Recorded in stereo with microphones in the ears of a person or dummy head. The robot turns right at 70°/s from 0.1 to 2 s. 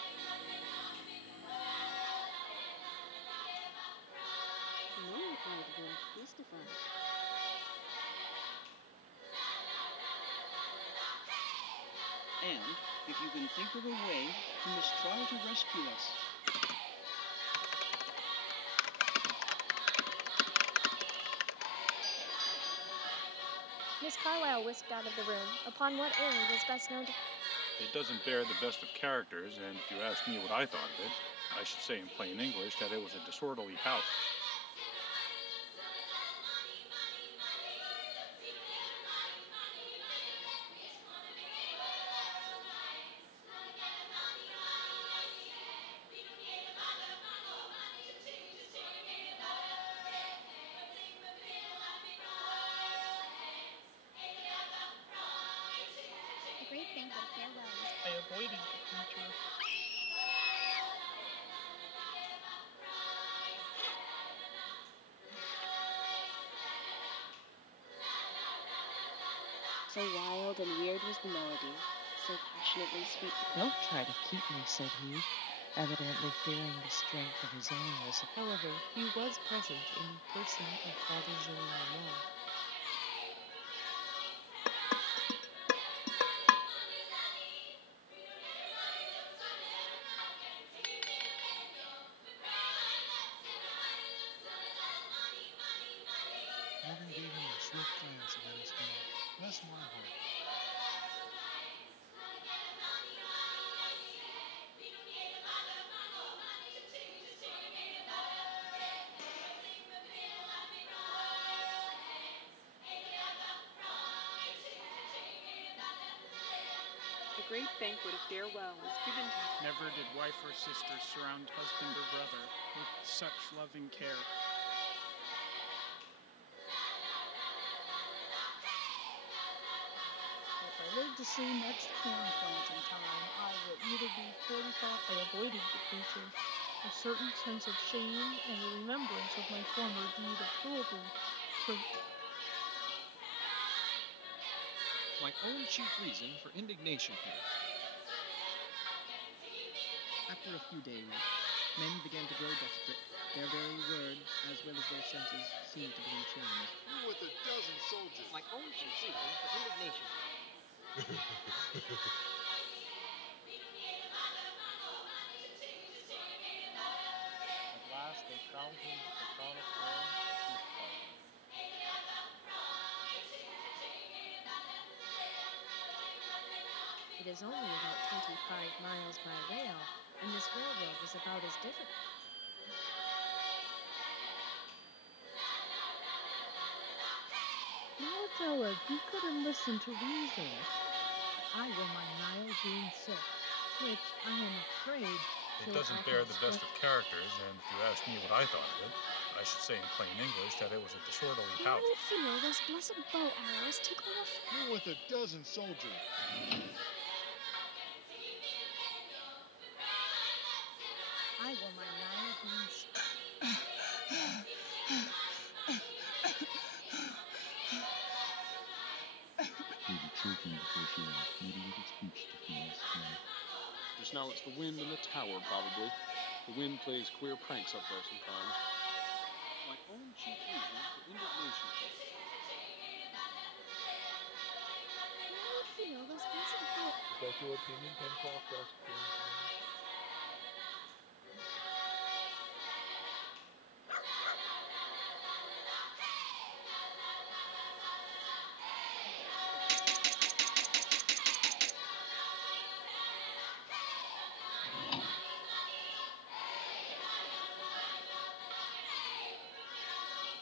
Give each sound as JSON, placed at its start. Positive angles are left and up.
{"t": 5.0, "sound": "a woman speaking", "side_deg": 70}
{"t": 12.4, "sound": "a woman speaking", "side_deg": 50}
{"t": 16.5, "sound": "typing on a keyboard", "side_deg": 70}
{"t": 22.0, "sound": "a doorbell", "side_deg": 0}
{"t": 24.0, "sound": "a woman speaking", "side_deg": -20}
{"t": 26.1, "sound": "a bell", "side_deg": 20}
{"t": 27.8, "sound": "a man speaking", "side_deg": 0}
{"t": 56.6, "sound": "a woman speaking", "side_deg": 50}
{"t": 58.0, "sound": "a woman speaking", "side_deg": 5}
{"t": 59.6, "sound": "a scream", "side_deg": 45}
{"t": 63.7, "sound": "keys jangling", "side_deg": 10}
{"t": 69.9, "sound": "a woman speaking", "side_deg": 25}
{"t": 73.5, "sound": "a woman speaking", "side_deg": 20}
{"t": 78.4, "sound": "a woman speaking", "side_deg": -40}
{"t": 84.7, "sound": "dishes clattering", "side_deg": 65}
{"t": 90.8, "sound": "a bell", "side_deg": 10}
{"t": 96.8, "sound": "a man speaking", "side_deg": 65}
{"t": 109.2, "sound": "an explosion", "side_deg": 45}
{"t": 117.4, "sound": "a woman speaking", "side_deg": 10}
{"t": 119.6, "sound": "a man speaking", "side_deg": -65}
{"t": 130.6, "sound": "a woman speaking", "side_deg": 50}
{"t": 135.1, "sound": "a woman speaking", "side_deg": -25}
{"t": 141.9, "sound": "a piano", "side_deg": 60}
{"t": 145.2, "sound": "a man speaking", "side_deg": -75}
{"t": 150.3, "sound": "a man speaking", "side_deg": 55}
{"t": 156.9, "sound": "a man speaking", "side_deg": 75}
{"t": 158.3, "sound": "a man speaking", "side_deg": 5}
{"t": 160.9, "sound": "laughter", "side_deg": 50}
{"t": 167.7, "sound": "a man speaking", "side_deg": -20}
{"t": 177.2, "sound": "a woman speaking", "side_deg": 60}
{"t": 182.0, "sound": "a violin", "side_deg": -10}
{"t": 188.0, "sound": "a woman speaking", "side_deg": 15}
{"t": 191.5, "sound": "a woman speaking", "side_deg": 75}
{"t": 195.6, "sound": "a man speaking", "side_deg": 75}
{"t": 201.6, "sound": "a woman speaking", "side_deg": -70}
{"t": 204.5, "sound": "a man speaking", "side_deg": 45}
{"t": 206.2, "sound": "a drawer", "side_deg": 40}
{"t": 211.4, "sound": "a woman speaking", "side_deg": 55}
{"t": 212.9, "sound": "breathing", "side_deg": 60}
{"t": 219.9, "sound": "a man speaking", "side_deg": 60}
{"t": 224.0, "sound": "a man speaking", "side_deg": 25}
{"t": 229.6, "sound": "a man speaking", "side_deg": 30}
{"t": 235.3, "sound": "a woman speaking", "side_deg": -65}
{"t": 237.1, "sound": "a man speaking", "side_deg": 5}
{"t": 243.9, "sound": "a dog barking", "side_deg": 40}
{"t": 249.7, "sound": "a gunshot", "side_deg": -55}
{"t": 254.6, "sound": "a drawer", "side_deg": 30}